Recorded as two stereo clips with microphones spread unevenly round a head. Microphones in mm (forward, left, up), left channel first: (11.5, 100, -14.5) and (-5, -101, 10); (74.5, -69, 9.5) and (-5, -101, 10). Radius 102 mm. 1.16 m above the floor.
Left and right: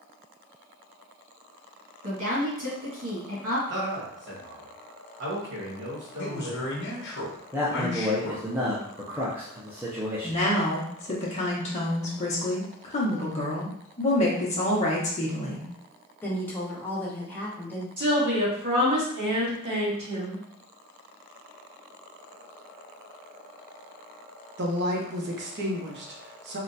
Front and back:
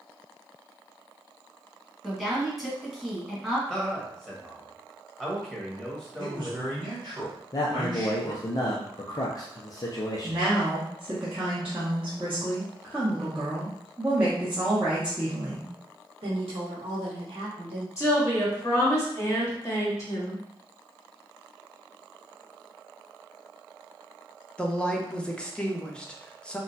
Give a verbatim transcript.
So down he took the key and up. Ah, said Molly. I will carry no stone. It was very natural. That, my boy, sure. was the nub or crux of the situation. Now, said the kind tones briskly, come, little girl, we'll make this all right speedily. Then he told her all that had happened, and Sylvia promised and thanked him. The light was extinguished. Some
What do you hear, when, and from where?
2.0 s a woman speaking: 70° right, 1.7 m
3.7 s a man speaking: 60° right, 1.7 m
6.2 s a man speaking: 125° left, 1.1 m
7.5 s a man speaking: 10° right, 0.5 m
10.2 s a woman speaking: 125° left, 0.8 m
16.2 s a woman speaking: 165° left, 0.9 m
18.0 s a woman speaking: 30° right, 2.0 m
24.6 s a woman speaking: 55° right, 0.9 m